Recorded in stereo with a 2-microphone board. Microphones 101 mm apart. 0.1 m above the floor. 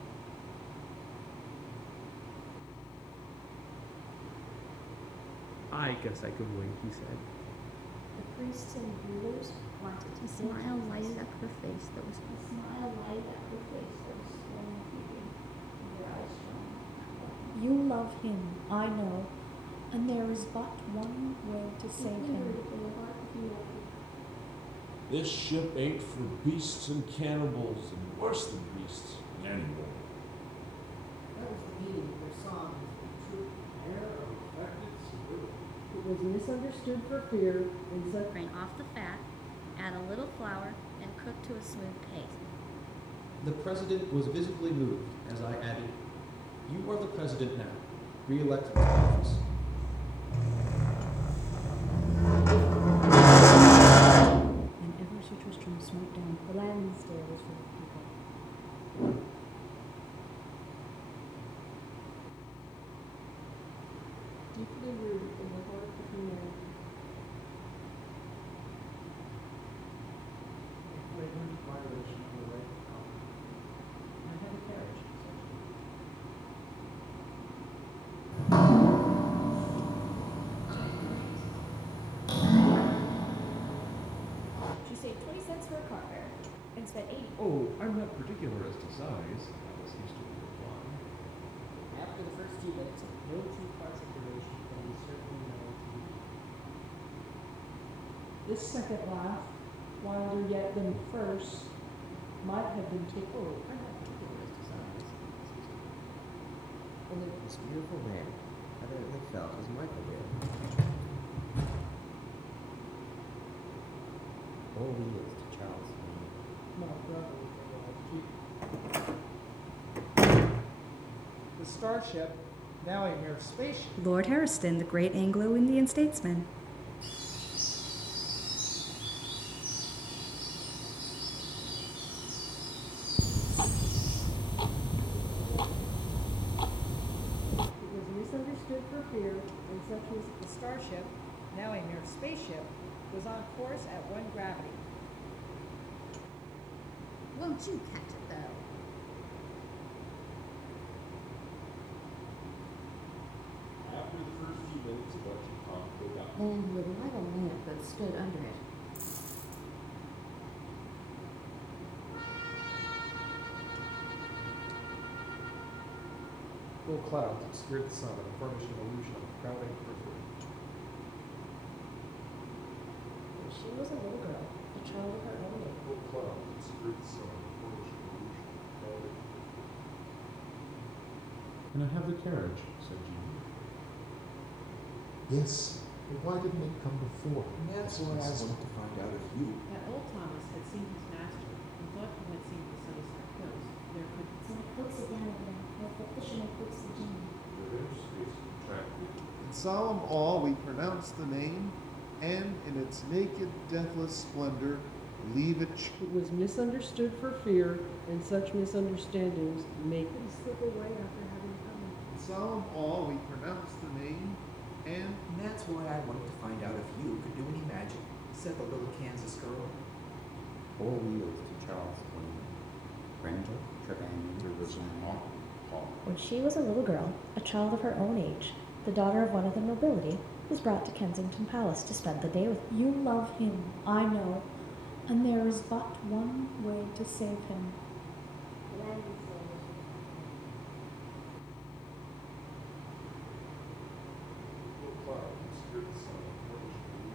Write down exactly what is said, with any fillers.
I guess I could wink, he said. The priests and rulers wanted to see. A smile lighted up her face that was a smile lighted up her face that was slow and keeping her eyes strong. You love him, I know, and there is but one way to save him. This ship ain't for beasts and cannibals and worse than beasts anymore. That was the meaning of their song. True air of affected civility. It was misunderstood for fear and set grain off the fat, add a little flour, and cook to a smooth paste. The president was visibly moved as I added, "You are the president now, re-elected to office." And ever Sir Tristram smote down the landing stair was full of people. Deeply rooted in the heart of humanity. A flagrant violation of the right of property. I had a carriage, She saved twenty cents for a car fare and spent eighty. Oh, I'm not particular as to size, Alice hastily replied. After the first few minutes, no two parts of the relation can be certainly known to be. This second laugh, wilder yet than the first, might have been taken. Oh, I'm not particular as to size. Only this beautiful man evidently felt as Michael did. All yields to Charles Lee. My brother was cheap. The starship, now a mere spaceship. Lord Harriston, the great Anglo-Indian statesman. It was misunderstood for fear, and such was the starship, now a mere spaceship, was on course at one gravity. Won't you catch it, though? After the first few minutes of what you talked about, and with light a lamp that stood under it. Full clouds obscured the sun and furnished an illusion of crowding earthward. She was a little girl, a child of her own age. Full clouds obscured the sun and furnished an illusion of crowding earthward. Can I have the carriage? Said Jean. Yes, but why didn't it come before? And that's why I wanted to find out if you... That old Thomas had seen his master and thought he had seen the Sunnyside Hills. There could... So I puts it down over there, as the fisherman puts the gin. The rich space contracted. In solemn awe we pronounce the name, and in its naked, deathless splendor, leave it. Ch- it was misunderstood for fear, and such misunderstandings make it slip away after having come. In solemn awe we pronounce the name, and... and that's why I wanted to find out if you could do any magic, said the little Kansas girl. All wheels to Charles Lee. Granger, Trevanion, there was a mock hall. When she was a little girl, a child of her own age, the daughter of one of the nobility, was brought to Kensington Palace to spend the day with him. You love him, I know, and there is but one way to save him.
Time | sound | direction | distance
5.7 | a woman speaking | 30° left (ahead or behind) | 1.2 m
8.2 | a woman speaking | 35° right (ahead or behind) | 5.5 m
10.2 | a woman speaking | 30° left (ahead or behind) | 1.4 m
12.3 | a woman speaking | 85° right | 10 m
17.5 | a woman speaking | 55° right (ahead or behind) | 2 m
22.0 | a woman speaking | 60° left (ahead or behind) | 4 m
25.1 | a man speaking | 70° right (ahead or behind) | 4 m
31.4 | a man speaking | 65° left (ahead or behind) | 9.5 m
33.6 | a man speaking | 80° right | 9.5 m
35.9 | a woman speaking | 50° left (ahead or behind) | 3 m
38.3 | a woman speaking | 5° right (ahead or behind) | 1.4 m
43.4 | a man speaking | centre (ahead or behind) | 4 m
48.8 | a sliding door | 25° left (ahead or behind) | 1.6 m
54.8 | a woman speaking | 10° left (ahead or behind) | 2 m
56.5 | a woman speaking | 25° right (ahead or behind) | 2.5 m
58.9 | a whoosh | 45° left (ahead or behind) | 10 m
64.5 | a woman speaking | 45° left (ahead or behind) | 3.5 m
70.9 | a man speaking | 20° right (ahead or behind) | 6.5 m
74.2 | a man speaking | 75° left (ahead or behind) | 7 m
78.3 | dripping | 40° left (ahead or behind) | 2.0 m
84.8 | a woman speaking | 25° left (ahead or behind) | 2.5 m
87.4 | a man speaking | 10° left (ahead or behind) | 2.5 m
91.9 | a man speaking | 55° right (ahead or behind) | 6 m
93.2 | a man speaking | 35° right (ahead or behind) | 2.5 m
98.5 | a woman speaking | 60° right (ahead or behind) | 3 m
103.3 | a man speaking | 50° right (ahead or behind) | 2 m
107.4 | a man speaking | 40° left (ahead or behind) | 2 m
109.9 | a cupboard door | 20° left (ahead or behind) | 4.5 m
114.8 | a man speaking | 55° right (ahead or behind) | 3 m
116.8 | a woman speaking | 75° left (ahead or behind) | 6.5 m
118.6 | a door slam | 25° right (ahead or behind) | 1.4 m
121.6 | a woman speaking | 25° right (ahead or behind) | 3 m
124.0 | a woman speaking | centre (ahead or behind) | 1.2 m
127.0 | a bird | 15° right (ahead or behind) | 9 m
133.2 | ticking | 50° left (ahead or behind) | 0.5 m
137.8 | a woman speaking | 30° left (ahead or behind) | 1.8 m
140.4 | a woman speaking | 25° left (ahead or behind) | 2 m
147.3 | a woman speaking | 30° left (ahead or behind) | 1.3 m
153.8 | a man speaking | 65° left (ahead or behind) | 7 m
156.3 | a woman speaking | 30° right (ahead or behind) | 4.5 m
158.9 | a dropped coin | 70° right (ahead or behind) | 2.5 m
162.1 | a trumpet | 65° left (ahead or behind) | 5.5 m
166.9 | a man speaking | 10° right (ahead or behind) | 5 m
173.4 | a woman speaking | 55° right (ahead or behind) | 4 m
175.8 | a man speaking | 10° right (ahead or behind) | 6.5 m
181.7 | a man speaking | 70° right (ahead or behind) | 4.5 m
185.3 | a man speaking | 55° left (ahead or behind) | 4.5 m
187.6 | a man speaking | 70° left (ahead or behind) | 4.5 m
189.7 | a woman speaking | centre (ahead or behind) | 2.5 m
194.4 | a woman speaking | centre (ahead or behind) | 8.5 m
197.6 | a man speaking | 45° right (ahead or behind) | 6.5 m
199.4 | a man speaking | 35° right (ahead or behind) | 2.0 m
206.0 | a woman speaking | 10° right (ahead or behind) | 2.5 m
210.1 | a woman speaking | 40° left (ahead or behind) | 1.8 m
212.1 | a man speaking | 5° left (ahead or behind) | 2 m
215.3 | a man speaking | 5° left (ahead or behind) | 7 m
220.8 | a man speaking | 25° right (ahead or behind) | 3.5 m
224.4 | a man speaking | 40° left (ahead or behind) | 2 m
226.1 | a woman speaking | 20° right (ahead or behind) | 2.5 m
232.7 | a woman speaking | 55° left (ahead or behind) | 2.5 m
238.7 | a woman speaking | 20° right (ahead or behind) | 4.5 m
244.8 | a man speaking | 10° right (ahead or behind) | 7 m